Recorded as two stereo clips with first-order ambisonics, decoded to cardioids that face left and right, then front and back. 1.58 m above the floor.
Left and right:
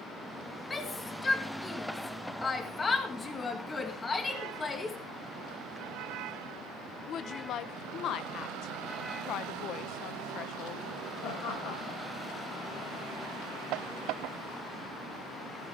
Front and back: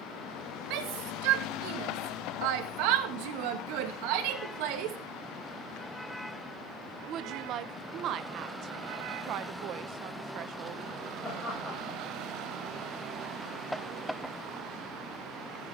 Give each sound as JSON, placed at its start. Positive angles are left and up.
{"t": 0.7, "sound": "a shout", "azimuth_deg": 165, "distance_m": 1.7}
{"t": 7.1, "sound": "a woman speaking", "azimuth_deg": 140, "distance_m": 0.9}
{"t": 11.2, "sound": "laughter", "azimuth_deg": 70, "distance_m": 9.0}